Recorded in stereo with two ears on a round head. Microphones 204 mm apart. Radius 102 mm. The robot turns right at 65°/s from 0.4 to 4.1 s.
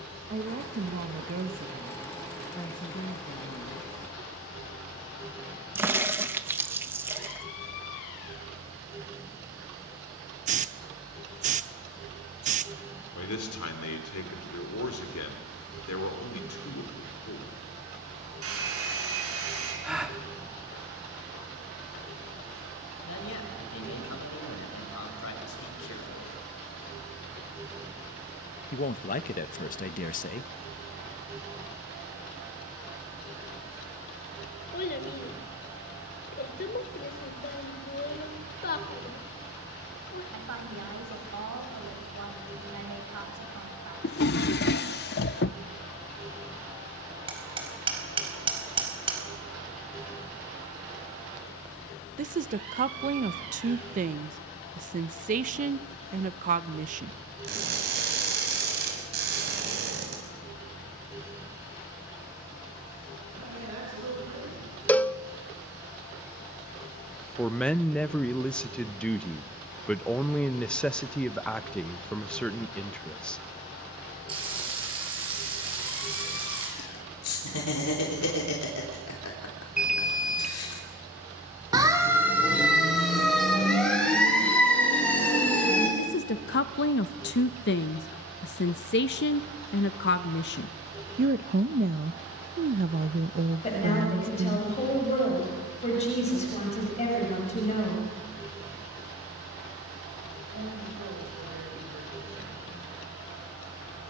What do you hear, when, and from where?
0.3 s a woman speaking: 130° right, 1.2 m; by 3.9 s 100° left, 1.2 m
5.8 s a crack: 10° right (ahead or behind), 1.1 m
10.5 s a hiss: 35° right (ahead or behind), 0.6 m
13.2 s a man speaking: 70° left (ahead or behind), 3 m
18.4 s a hair dryer: 70° right (ahead or behind), 6 m
19.8 s a gasp: 5° right (ahead or behind), 2 m
23.0 s a man speaking: 65° left (ahead or behind), 5 m
28.7 s a man speaking: 35° left (ahead or behind), 0.6 m
34.7 s a child speaking: 45° left (ahead or behind), 1.9 m
40.3 s a woman speaking: 80° right, 5 m
44.0 s a drawer: 45° left (ahead or behind), 0.5 m
47.3 s hammering: 25° right (ahead or behind), 4.5 m
52.2 s a woman speaking: 35° right (ahead or behind), 0.5 m
57.4 s crushing: 45° right (ahead or behind), 5.5 m
63.3 s a man speaking: 80° right, 10 m
64.9 s a cowbell: 10° left (ahead or behind), 0.7 m
67.4 s a man speaking: 5° left (ahead or behind), 0.5 m
74.3 s frying: 25° right (ahead or behind), 7 m
76.8 s laughter: 75° left (ahead or behind), 3 m
79.8 s an alarm: 5° right (ahead or behind), 1.5 m
81.7 s a siren: 20° right (ahead or behind), 2 m; by 85.9 s 10° left (ahead or behind), 7 m
86.0 s a woman speaking: 50° left (ahead or behind), 0.7 m
91.2 s a woman speaking: 40° right (ahead or behind), 0.5 m
93.6 s a woman speaking: 30° left (ahead or behind), 6 m
100.5 s a woman speaking: 55° right (ahead or behind), 5 m